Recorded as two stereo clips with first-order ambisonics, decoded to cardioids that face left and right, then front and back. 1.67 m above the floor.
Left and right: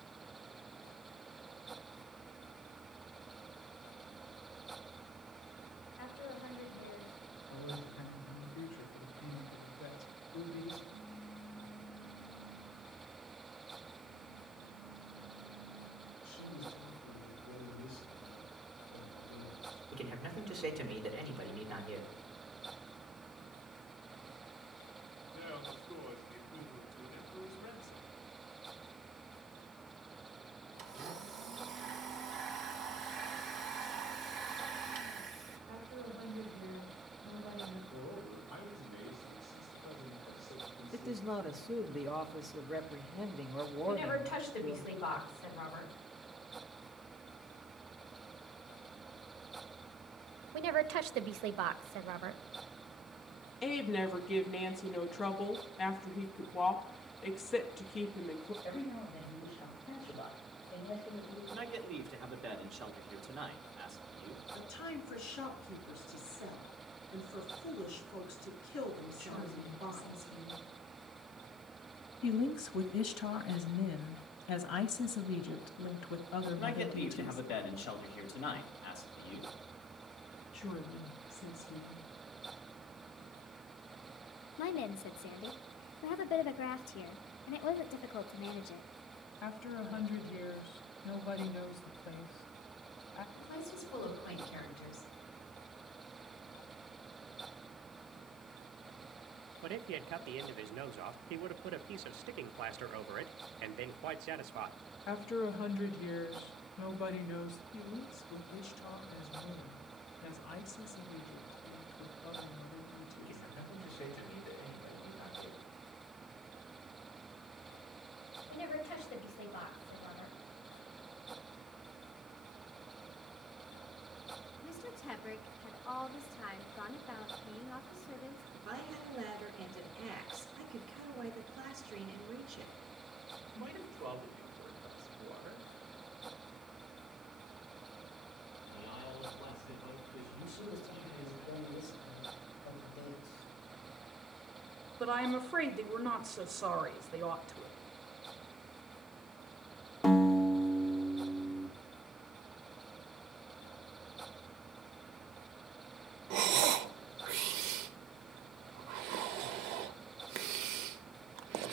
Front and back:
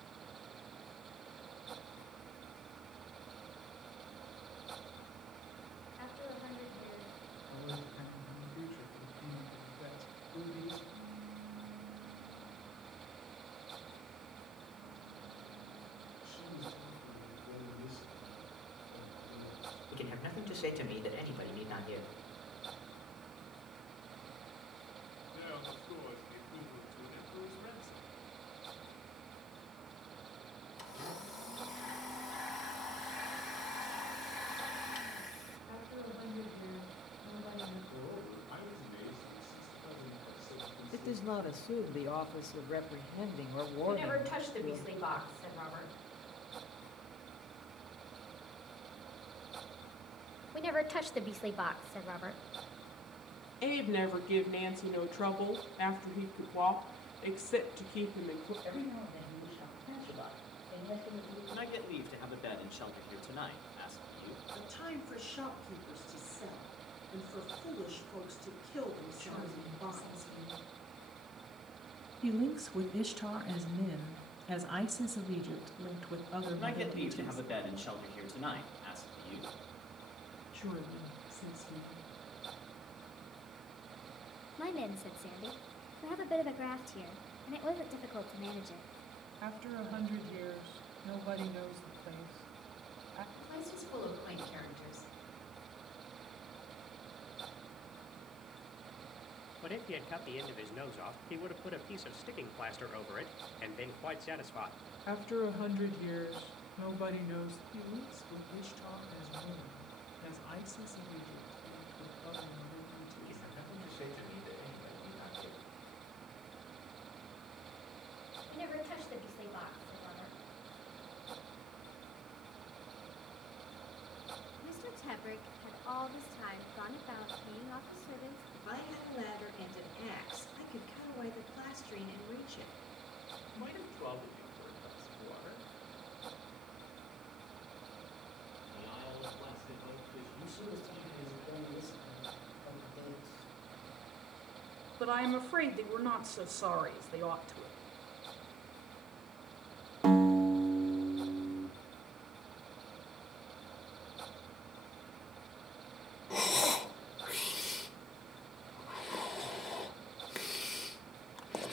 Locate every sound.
6.0 s a woman speaking: 45° left, 4 m
7.5 s a man speaking: 35° left, 3 m
10.9 s a pop: 5° left, 4 m
16.2 s a man speaking: 35° left, 4.5 m
19.9 s a man speaking: 10° right, 2.5 m
25.3 s a man speaking: 5° left, 1.9 m
30.8 s a blender: 50° right, 1.5 m
35.7 s a woman speaking: 30° right, 2 m
37.9 s a man speaking: 5° left, 2.5 m
40.9 s a man speaking: straight ahead, 0.9 m
43.9 s a woman speaking: 40° left, 6 m
50.5 s a woman speaking: 80° right, 0.6 m
53.6 s a woman speaking: 25° left, 0.9 m
58.6 s a man speaking: 25° left, 3.5 m
61.5 s a man speaking: 25° right, 1.3 m
64.5 s a woman speaking: 60° left, 4.5 m
69.2 s a woman speaking: 25° left, 5.5 m
72.2 s a woman speaking: 80° left, 1.4 m
76.6 s a man speaking: 60° left, 2.5 m
80.5 s a woman speaking: 40° left, 0.9 m
84.6 s a woman speaking: 70° left, 0.7 m
89.4 s a woman speaking: 145° left, 0.7 m
93.3 s a woman speaking: 40° left, 4.5 m
99.6 s a man speaking: 65° right, 0.5 m
105.1 s a woman speaking: 40° left, 1.0 m
107.7 s a woman speaking: 45° left, 1.0 m
113.2 s a man speaking: 30° left, 5.5 m
118.5 s a woman speaking: 50° left, 5.5 m
124.6 s a woman speaking: 20° left, 1.1 m
128.5 s a woman speaking: 40° right, 2.5 m
133.5 s a man speaking: 20° right, 2.5 m
138.7 s a man speaking: 55° left, 6 m
140.5 s a man speaking: 45° left, 4 m
145.0 s a woman speaking: 160° right, 0.6 m
150.0 s a guitar: 165° left, 0.7 m
156.3 s breathing: 75° right, 0.6 m